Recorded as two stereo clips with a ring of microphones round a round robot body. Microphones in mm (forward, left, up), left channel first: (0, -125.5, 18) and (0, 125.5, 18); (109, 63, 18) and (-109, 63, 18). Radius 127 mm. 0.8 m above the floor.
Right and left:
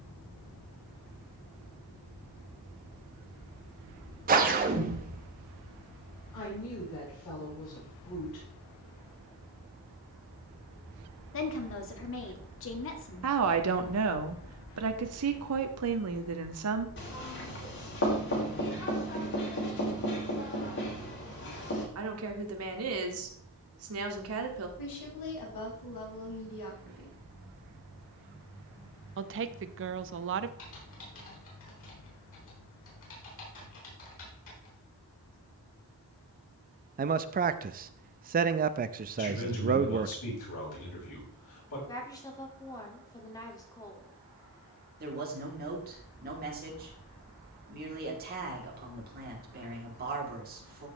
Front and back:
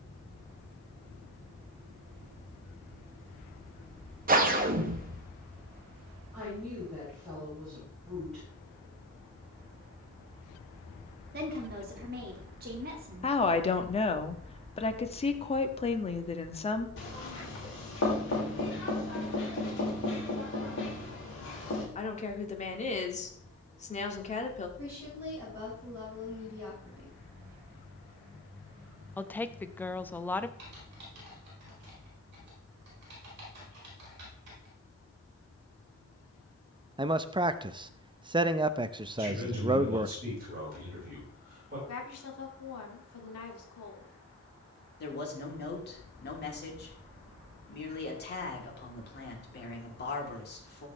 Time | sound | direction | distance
4.3 | a whoosh | 140° left | 1.1 m
6.3 | a woman speaking | 90° right | 6.5 m
11.3 | a woman speaking | 130° right | 1.7 m
13.2 | a woman speaking | 65° left | 1.2 m
17.0 | knocking | 45° right | 3 m
21.9 | a woman speaking | 60° left | 1.7 m
24.8 | a woman speaking | 100° right | 6 m
29.2 | a woman speaking | 80° left | 0.6 m
30.6 | typing on a keyboard | 130° right | 4.5 m
37.0 | a man speaking | 120° left | 0.5 m
39.1 | a man speaking | 120° right | 4.5 m
41.9 | a woman speaking | 15° right | 2 m
45.0 | a man speaking | 40° left | 3 m